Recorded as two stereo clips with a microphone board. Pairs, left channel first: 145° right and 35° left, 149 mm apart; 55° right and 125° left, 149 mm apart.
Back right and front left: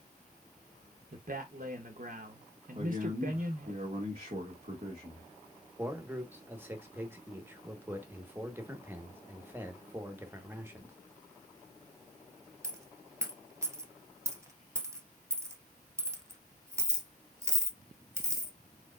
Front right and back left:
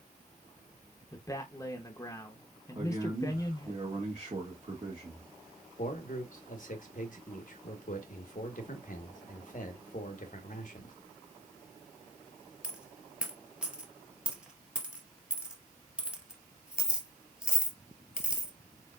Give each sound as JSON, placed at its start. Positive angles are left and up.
{"t": 1.1, "sound": "a man speaking", "azimuth_deg": 15, "distance_m": 0.9}
{"t": 2.8, "sound": "a man speaking", "azimuth_deg": 75, "distance_m": 1.3}
{"t": 5.8, "sound": "a man speaking", "azimuth_deg": -40, "distance_m": 1.2}
{"t": 12.6, "sound": "a dropped coin", "azimuth_deg": 55, "distance_m": 1.0}